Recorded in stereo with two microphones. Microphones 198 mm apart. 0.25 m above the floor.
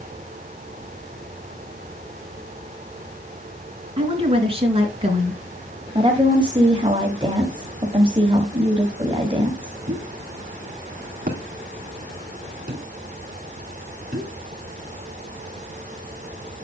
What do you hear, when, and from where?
4.0 s a woman speaking: 30° right (ahead or behind), 3.5 m
6.0 s a woman speaking: 25° right (ahead or behind), 1.7 m
9.9 s a pop: 45° right (ahead or behind), 2.5 m